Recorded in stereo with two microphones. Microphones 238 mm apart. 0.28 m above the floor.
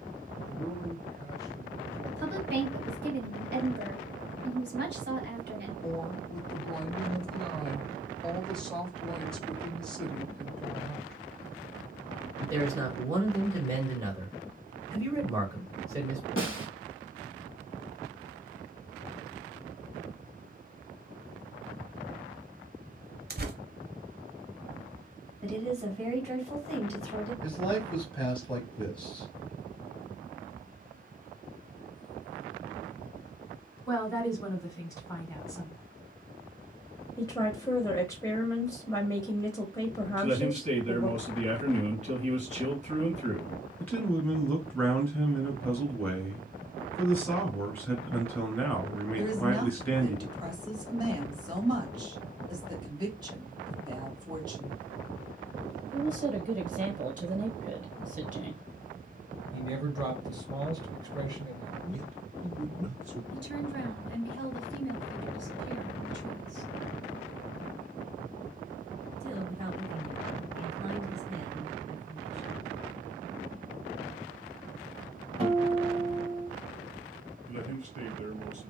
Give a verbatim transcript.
The public banquet was given him in Edinburgh, and he was much sought after in it. For, with the blinding of the eye, all the soft lights within the city had gone out. But there is not one of them to mend another. Have you read Markham? Said Miss Prince. But it is a very dreadful thing to throw to... His life was passed like this. Well, that is one of the things to find out someday. He tried further experiments by making little paper houses. Let him stay there most of the afternoon till he was chilled through and through. The Tin Woodman looked round him in a puzzled way, for the Sawhorse had until now remained quietly standing. There is nothing that depresses a man so much as the conviction of bad fortune. He will set a good example to the neighborhood, said Jane. He never dropped the smallest expression in it. He turned round and beheld a female figure disappear among the trees. Still, without looking at her, he inclined his head in confirmation. Let him stay there most of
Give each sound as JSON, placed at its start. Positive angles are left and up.
{"t": 0.5, "sound": "a man speaking", "side_deg": 20, "distance_m": 1.2}
{"t": 2.1, "sound": "a woman speaking", "side_deg": -45, "distance_m": 1.9}
{"t": 5.8, "sound": "a woman speaking", "side_deg": 5, "distance_m": 1.1}
{"t": 12.4, "sound": "a man speaking", "side_deg": -15, "distance_m": 1.5}
{"t": 16.4, "sound": "a snare drum", "side_deg": 60, "distance_m": 0.8}
{"t": 23.3, "sound": "tearing paper", "side_deg": -45, "distance_m": 0.7}
{"t": 25.4, "sound": "a woman speaking", "side_deg": -30, "distance_m": 2.5}
{"t": 27.4, "sound": "a man speaking", "side_deg": 20, "distance_m": 1.6}
{"t": 33.9, "sound": "a woman speaking", "side_deg": 15, "distance_m": 1.2}
{"t": 37.2, "sound": "a woman speaking", "side_deg": 15, "distance_m": 0.9}
{"t": 40.2, "sound": "a man speaking", "side_deg": -30, "distance_m": 1.7}
{"t": 43.8, "sound": "a man speaking", "side_deg": 10, "distance_m": 1.3}
{"t": 49.2, "sound": "a woman speaking", "side_deg": -20, "distance_m": 1.7}
{"t": 55.9, "sound": "a woman speaking", "side_deg": -35, "distance_m": 1.1}
{"t": 59.5, "sound": "a man speaking", "side_deg": -15, "distance_m": 1.2}
{"t": 61.8, "sound": "a man speaking", "side_deg": -30, "distance_m": 1.1}
{"t": 63.3, "sound": "a woman speaking", "side_deg": -50, "distance_m": 1.4}
{"t": 69.2, "sound": "a woman speaking", "side_deg": -30, "distance_m": 2.0}
{"t": 75.4, "sound": "a guitar", "side_deg": -25, "distance_m": 1.4}
{"t": 77.5, "sound": "a man speaking", "side_deg": -30, "distance_m": 1.0}